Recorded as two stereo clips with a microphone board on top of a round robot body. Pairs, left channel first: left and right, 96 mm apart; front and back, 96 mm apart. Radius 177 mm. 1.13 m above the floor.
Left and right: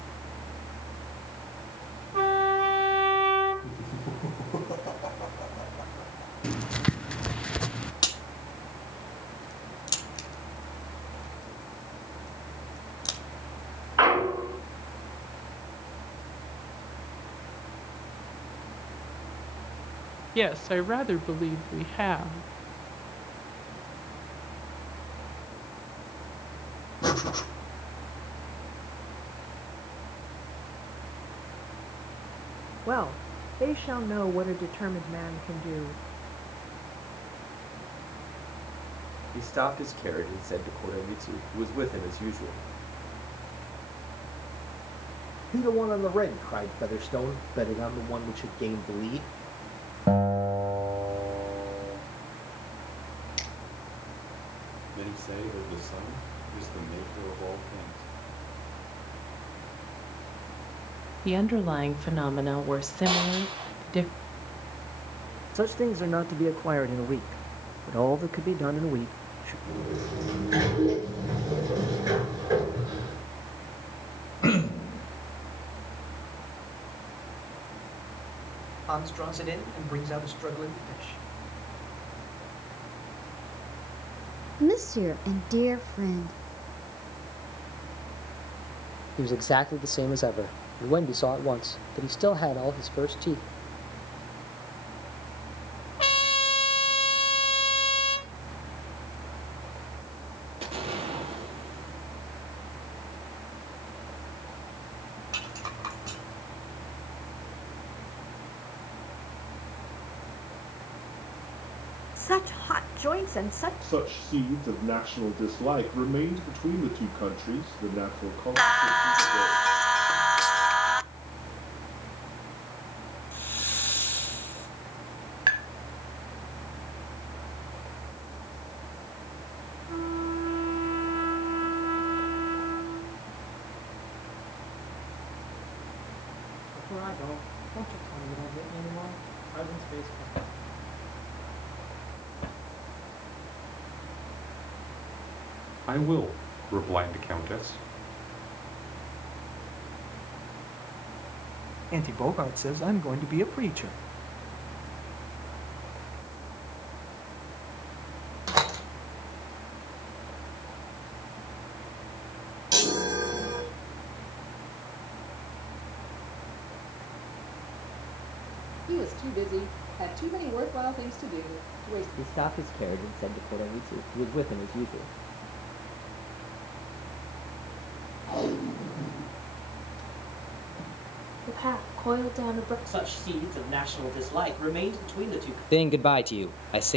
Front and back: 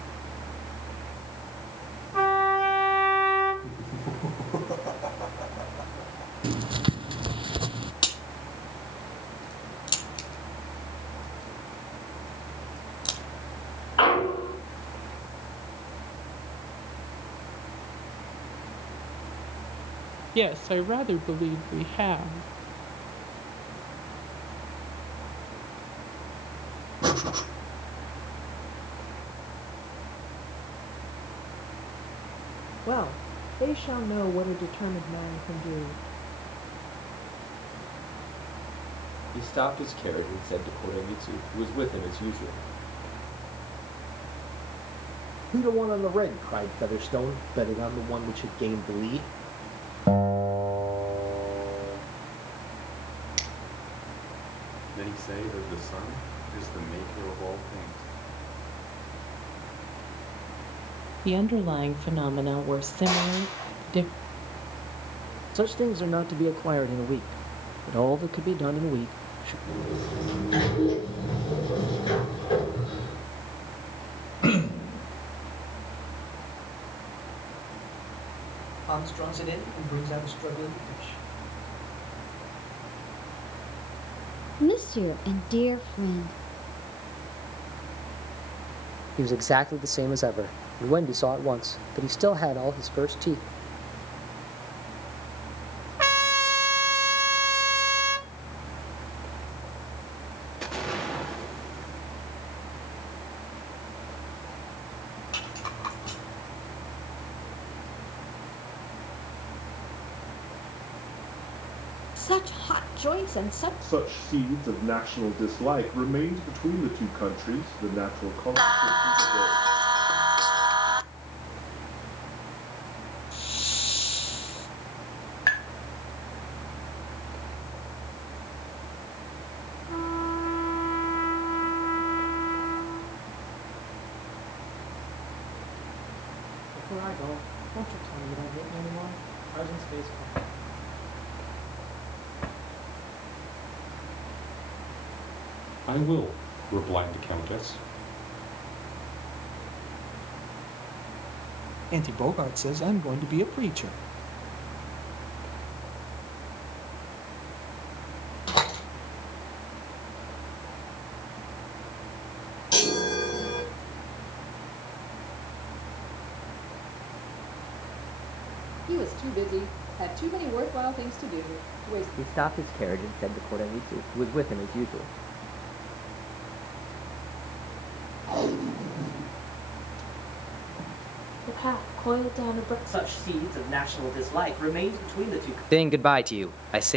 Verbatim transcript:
Yes, I rather believe we have. Well, they shall know what a determined man can do. He stopped his carriage and said to Koremitsu, who was with him as usual. Be the one on the ring, cried Featherstone, betting on the one that should gain the lead. They say that the sun is the maker of all things. The underlying phenomena were similar, different. Such things are not to be acquired in a week, but all that could be done in a week should. Hans draws it in and brings out a struggling fish. Monsieur and dear friend. He was exactly the same as ever, and Wendy saw at once that he still had all his first teeth. Such hot joints and such... Such seeds of national dislike remained between the two countries, the natural conflict Before I go, won't you tell me you don't hate me anymore? Tarzan's face calm. I will, replied the Countess. Auntie Bogart says I'm going to be a preacher. He was too busy, had too many worthwhile things to do, to waste... He stopped his carriage and said to Koremitsu, who was with him as usual. The path coiled down abrupt. Such seeds of national dislike remained between the two. Saying goodbye to you, I say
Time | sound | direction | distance
2.1 | a trumpet | 85° right | 4 m
3.6 | laughter | 60° left | 4 m
6.4 | writing | 165° left | 0.6 m
8.0 | a crack | 40° left | 2 m
14.0 | a clunk | 40° right | 2.5 m
20.4 | a woman speaking | 175° left | 0.9 m
27.0 | breathing | 135° left | 2 m
32.9 | a woman speaking | 20° right | 0.9 m
39.3 | a man speaking | 30° right | 3.5 m
45.5 | a man speaking | 145° left | 1.6 m
50.1 | a guitar | 140° right | 1.1 m
53.4 | a finger snap | 130° left | 2.5 m
55.0 | a man speaking | 80° right | 5 m
61.2 | a woman speaking | 175° right | 1.7 m
63.0 | a gunshot | 60° right | 5 m
65.5 | a man speaking | 155° right | 0.8 m
69.7 | a sliding door | 40° right | 6.5 m
74.4 | throat clearing | 40° left | 1.2 m
78.9 | a man speaking | 5° right | 4 m
84.6 | a woman speaking | 35° right | 0.8 m
89.2 | a man speaking | 130° left | 0.8 m
96.0 | a trumpet | 115° left | 0.7 m
100.6 | an explosion | 85° right | 3 m
105.3 | a rattle | 40° right | 7.5 m
112.2 | a woman speaking | 20° left | 1.8 m
113.8 | a man speaking | 115° right | 2 m
118.6 | singing | 175° right | 0.8 m
123.3 | a hiss | 20° left | 1.1 m
125.5 | tapping | 55° right | 1.2 m
129.9 | a trumpet | 60° right | 8.5 m
136.8 | a man speaking | 130° left | 3 m
140.3 | a drawer | 75° left | 1.1 m
145.9 | a man speaking | 20° right | 2.5 m
151.9 | a man speaking | 165° right | 1.1 m
158.5 | a door slam | 35° right | 5 m
162.7 | a chime | 45° right | 4 m
168.9 | a woman speaking | 130° right | 2 m
172.2 | a man speaking | 75° left | 0.9 m
178.3 | tape being pulled | 135° left | 1.8 m
181.5 | a woman speaking | 40° right | 3.5 m
182.9 | a man speaking | 65° right | 7.5 m
185.7 | a man speaking | 100° left | 0.7 m